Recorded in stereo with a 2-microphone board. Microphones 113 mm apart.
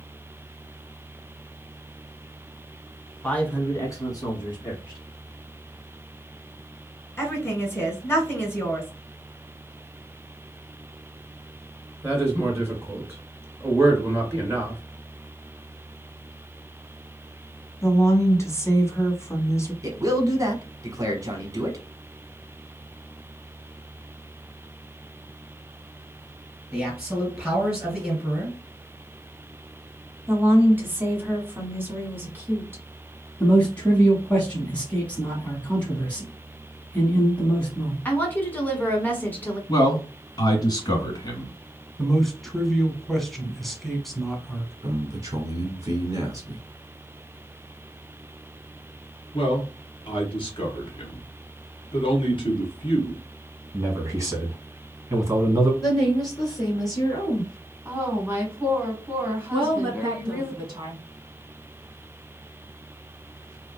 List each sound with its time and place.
3.2 s a man speaking: 10° left (ahead or behind), 1.5 m; by 5.0 s 40° left (ahead or behind), 2 m
7.2 s a woman speaking: 20° left (ahead or behind), 1.8 m
12.0 s a woman speaking: 20° right (ahead or behind), 2.5 m
17.8 s a woman speaking: 25° left (ahead or behind), 1.2 m
19.8 s a man speaking: 30° right (ahead or behind), 1.1 m
26.7 s a man speaking: 15° right (ahead or behind), 2.5 m
30.3 s a woman speaking: 20° right (ahead or behind), 1.4 m
33.4 s a man speaking: 15° left (ahead or behind), 1.1 m
38.0 s a woman speaking: 15° left (ahead or behind), 1.3 m
39.7 s a man speaking: 35° left (ahead or behind), 1.8 m
42.0 s a man speaking: centre (ahead or behind), 1.1 m
44.8 s a man speaking: 30° right (ahead or behind), 1.4 m
49.3 s a man speaking: 50° left (ahead or behind), 1.9 m
53.7 s a man speaking: 25° right (ahead or behind), 1.6 m
55.8 s a woman speaking: 35° left (ahead or behind), 2 m
57.9 s a woman speaking: 15° right (ahead or behind), 1.2 m
59.5 s a woman speaking: 35° right (ahead or behind), 2.0 m